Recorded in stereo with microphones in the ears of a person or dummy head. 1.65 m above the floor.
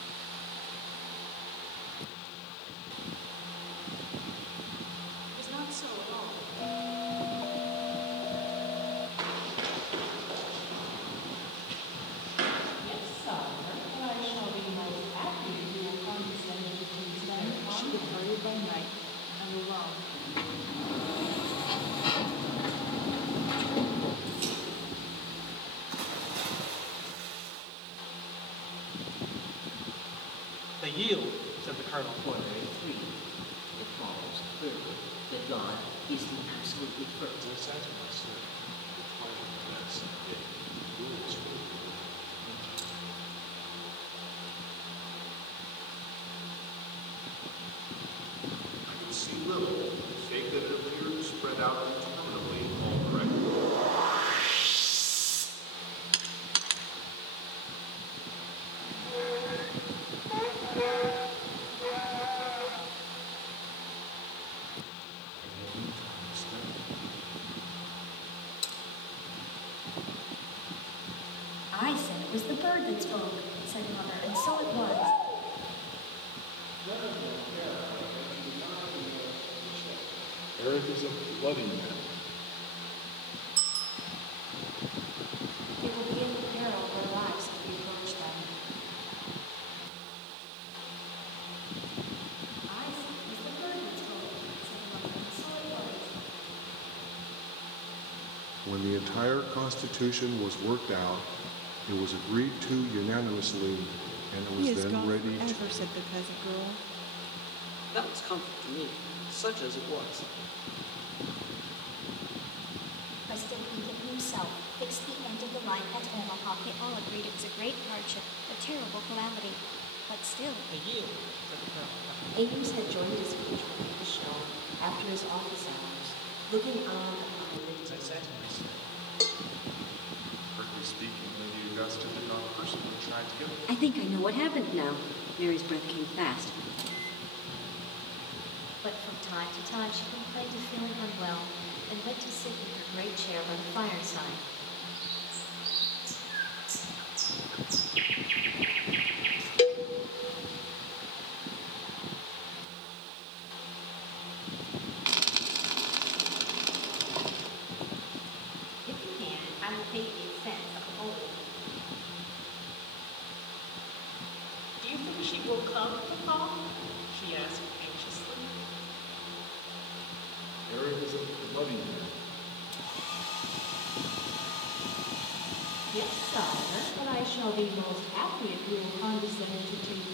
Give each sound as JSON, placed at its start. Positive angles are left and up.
{"t": 5.3, "sound": "a woman speaking", "side_deg": -60, "distance_m": 3.0}
{"t": 6.6, "sound": "a bell", "side_deg": 30, "distance_m": 0.6}
{"t": 9.2, "sound": "running footsteps", "side_deg": -20, "distance_m": 3.5}
{"t": 12.8, "sound": "a woman speaking", "side_deg": 30, "distance_m": 4.5}
{"t": 17.2, "sound": "a woman speaking", "side_deg": 65, "distance_m": 1.7}
{"t": 20.1, "sound": "a sliding door", "side_deg": 25, "distance_m": 0.6}
{"t": 24.3, "sound": "footsteps", "side_deg": -40, "distance_m": 3.5}
{"t": 25.9, "sound": "a splash", "side_deg": -60, "distance_m": 3.0}
{"t": 30.8, "sound": "a man speaking", "side_deg": 5, "distance_m": 1.6}
{"t": 32.2, "sound": "a man speaking", "side_deg": 55, "distance_m": 4.0}
{"t": 37.4, "sound": "a man speaking", "side_deg": -50, "distance_m": 1.7}
{"t": 42.8, "sound": "chewing", "side_deg": -50, "distance_m": 4.0}
{"t": 48.9, "sound": "a man speaking", "side_deg": -80, "distance_m": 5.0}
{"t": 52.3, "sound": "a whoosh", "side_deg": -80, "distance_m": 3.0}
{"t": 56.1, "sound": "crushing", "side_deg": -25, "distance_m": 0.7}
{"t": 58.8, "sound": "a squeak", "side_deg": 10, "distance_m": 0.9}
{"t": 65.3, "sound": "a man speaking", "side_deg": -65, "distance_m": 4.5}
{"t": 68.6, "sound": "chewing", "side_deg": 60, "distance_m": 2.5}
{"t": 71.7, "sound": "a woman speaking", "side_deg": 45, "distance_m": 3.0}
{"t": 74.2, "sound": "a bird", "side_deg": 50, "distance_m": 2.0}
{"t": 76.8, "sound": "a man speaking", "side_deg": -40, "distance_m": 6.5}
{"t": 80.6, "sound": "a man speaking", "side_deg": 35, "distance_m": 1.5}
{"t": 83.6, "sound": "a bicycle bell", "side_deg": -80, "distance_m": 5.5}
{"t": 85.8, "sound": "a woman speaking", "side_deg": -55, "distance_m": 4.0}
{"t": 92.7, "sound": "a woman speaking", "side_deg": 65, "distance_m": 7.0}
{"t": 98.7, "sound": "a man speaking", "side_deg": -45, "distance_m": 0.7}
{"t": 104.6, "sound": "a woman speaking", "side_deg": -55, "distance_m": 0.5}
{"t": 107.9, "sound": "a man speaking", "side_deg": 35, "distance_m": 1.3}
{"t": 113.3, "sound": "a woman speaking", "side_deg": 35, "distance_m": 2.0}
{"t": 116.7, "sound": "a woman speaking", "side_deg": 45, "distance_m": 1.1}
{"t": 120.7, "sound": "a man speaking", "side_deg": -30, "distance_m": 1.3}
{"t": 122.3, "sound": "a woman speaking", "side_deg": -60, "distance_m": 2.5}
{"t": 127.8, "sound": "a man speaking", "side_deg": -75, "distance_m": 4.0}
{"t": 129.2, "sound": "a cowbell", "side_deg": 15, "distance_m": 0.6}
{"t": 130.6, "sound": "a man speaking", "side_deg": -70, "distance_m": 3.0}
{"t": 133.7, "sound": "a woman speaking", "side_deg": 50, "distance_m": 1.0}
{"t": 136.7, "sound": "a microwave", "side_deg": -35, "distance_m": 1.6}
{"t": 138.8, "sound": "a woman speaking", "side_deg": 60, "distance_m": 2.0}
{"t": 144.9, "sound": "a bird", "side_deg": -50, "distance_m": 1.4}
{"t": 149.6, "sound": "a cowbell", "side_deg": 35, "distance_m": 0.6}
{"t": 155.1, "sound": "frying", "side_deg": -20, "distance_m": 0.7}
{"t": 158.9, "sound": "a woman speaking", "side_deg": 10, "distance_m": 2.5}
{"t": 164.8, "sound": "a woman speaking", "side_deg": 70, "distance_m": 3.5}
{"t": 170.7, "sound": "a man speaking", "side_deg": 65, "distance_m": 3.0}
{"t": 172.7, "sound": "a hair dryer", "side_deg": 40, "distance_m": 2.5}
{"t": 175.9, "sound": "a woman speaking", "side_deg": 55, "distance_m": 2.0}